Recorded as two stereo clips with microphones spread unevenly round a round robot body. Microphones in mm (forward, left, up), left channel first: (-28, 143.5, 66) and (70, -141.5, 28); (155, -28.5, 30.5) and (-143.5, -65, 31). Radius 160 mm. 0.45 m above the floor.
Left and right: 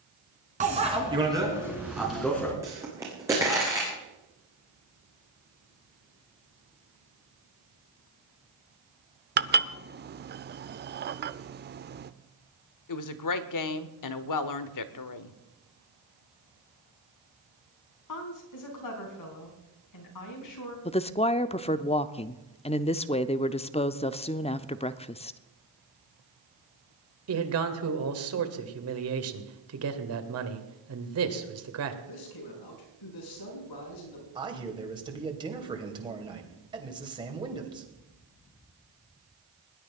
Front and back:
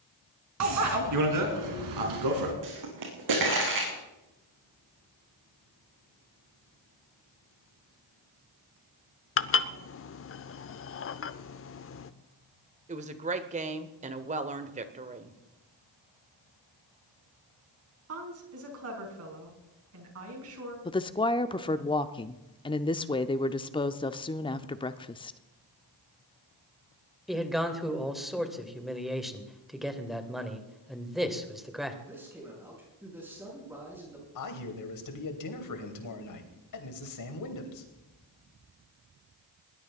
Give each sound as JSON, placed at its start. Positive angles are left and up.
{"t": 0.6, "sound": "a bicycle bell", "azimuth_deg": -140, "distance_m": 3.5}
{"t": 2.6, "sound": "a pop", "azimuth_deg": -150, "distance_m": 5.5}
{"t": 9.4, "sound": "dishes clattering", "azimuth_deg": -30, "distance_m": 0.8}
{"t": 12.9, "sound": "a woman speaking", "azimuth_deg": 120, "distance_m": 1.3}
{"t": 18.1, "sound": "a woman speaking", "azimuth_deg": 140, "distance_m": 4.5}
{"t": 20.9, "sound": "a woman speaking", "azimuth_deg": 50, "distance_m": 0.7}
{"t": 27.3, "sound": "a man speaking", "azimuth_deg": -85, "distance_m": 2.5}
{"t": 32.1, "sound": "a man speaking", "azimuth_deg": 105, "distance_m": 6.5}
{"t": 34.4, "sound": "a man speaking", "azimuth_deg": 0, "distance_m": 3.0}